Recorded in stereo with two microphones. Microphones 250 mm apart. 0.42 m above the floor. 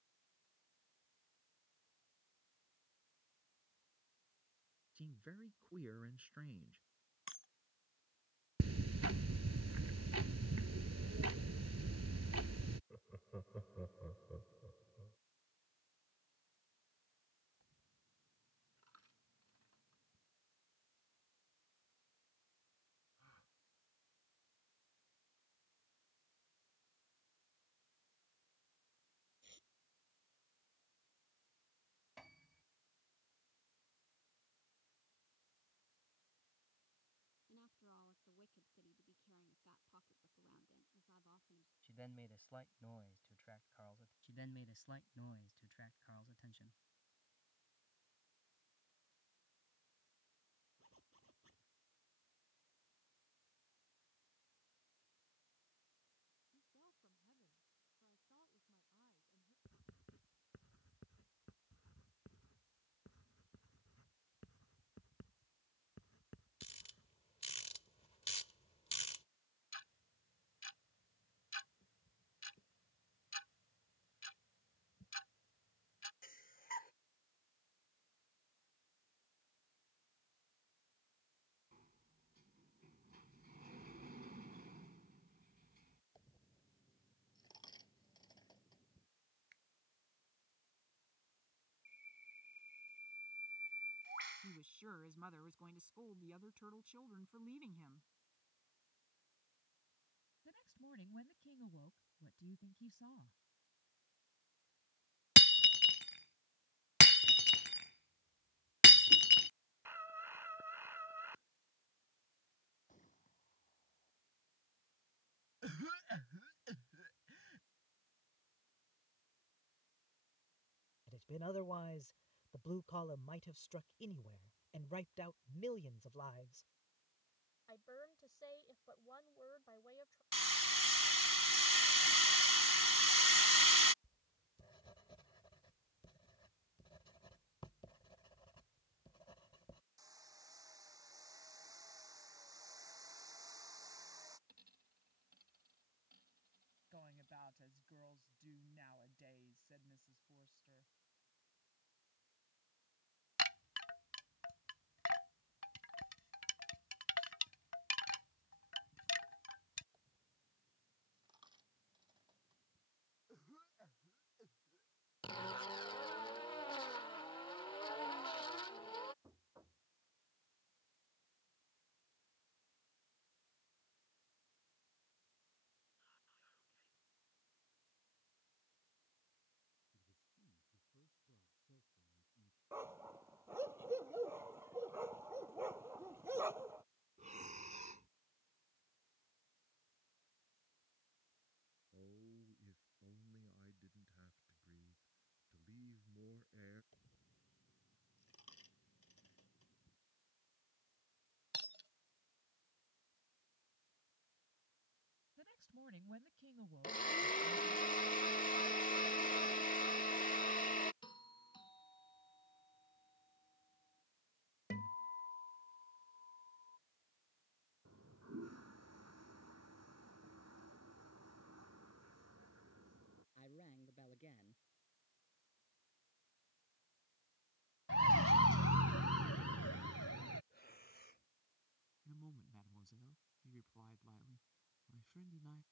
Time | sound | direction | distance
5.0 | a man speaking | 5° right (ahead or behind) | ?
7.3 | breaking glass | 55° left (ahead or behind) | ?
8.6 | ticking | 80° right | ?
12.9 | laughter | 5° left (ahead or behind) | ?
17.6 | a dropped coin | 70° right (ahead or behind) | ?
23.2 | a gasp | 85° right | ?
29.4 | tearing paper | 50° right (ahead or behind) | ?
32.2 | a piano | centre (ahead or behind) | ?
37.5 | a woman speaking | 85° left | ?
41.8 | a man speaking | 5° left (ahead or behind) | ?
44.2 | a man speaking | 65° left (ahead or behind) | ?
50.8 | a zipper | 65° right (ahead or behind) | ?
56.5 | a woman speaking | 75° left (ahead or behind) | ?
59.6 | writing | 70° left (ahead or behind) | ?
66.6 | a rattle | 25° left (ahead or behind) | ?
69.7 | ticking | 55° left (ahead or behind) | ?
76.2 | breathing | 35° left (ahead or behind) | ?
81.7 | a sliding door | 35° right (ahead or behind) | ?
86.2 | a dropped coin | 15° left (ahead or behind) | ?
89.5 | a finger snap | 45° right (ahead or behind) | ?
91.8 | a bird | 45° right (ahead or behind) | ?
94.4 | a woman speaking | 5° right (ahead or behind) | ?
100.5 | a woman speaking | 65° left (ahead or behind) | ?
105.4 | breaking glass | 45° left (ahead or behind) | ?
109.8 | a scream | 10° right (ahead or behind) | ?
112.9 | a gunshot | 30° left (ahead or behind) | ?
115.6 | a cough | 55° right (ahead or behind) | ?
121.1 | a man speaking | 25° left (ahead or behind) | ?
127.7 | a woman speaking | 15° left (ahead or behind) | ?
130.3 | hammering | 70° left (ahead or behind) | ?
134.0 | writing | 20° left (ahead or behind) | ?
140.0 | hammering | 15° right (ahead or behind) | ?
144.5 | a dropped coin | 40° right (ahead or behind) | ?
146.9 | a woman speaking | 35° right (ahead or behind) | ?
153.4 | a chime | 75° left (ahead or behind) | ?
159.9 | a dropped coin | 15° right (ahead or behind) | ?
163.3 | a cough | centre (ahead or behind) | ?
165.2 | a zipper | 20° left (ahead or behind) | ?
169.2 | knocking | 10° right (ahead or behind) | ?
176.0 | whispering | 10° left (ahead or behind) | ?
179.9 | a man speaking | 85° left | ?
182.7 | a dog barking | 10° right (ahead or behind) | ?
187.2 | breathing | 30° right (ahead or behind) | ?
191.9 | a man speaking | 65° right (ahead or behind) | ?
196.9 | a dropped coin | 70° left (ahead or behind) | ?
201.5 | breaking glass | 45° right (ahead or behind) | ?
205.4 | a woman speaking | 65° right (ahead or behind) | ?
206.8 | a blender | 35° left (ahead or behind) | ?
211.0 | a doorbell | 20° left (ahead or behind) | ?
214.7 | a guitar | 40° left (ahead or behind) | ?
217.8 | a toilet flushing | 85° right | ?
223.3 | a man speaking | 30° left (ahead or behind) | ?
227.9 | a siren | 70° left (ahead or behind) | ?
230.5 | breathing | 40° left (ahead or behind) | ?
232.1 | a woman speaking | centre (ahead or behind) | ?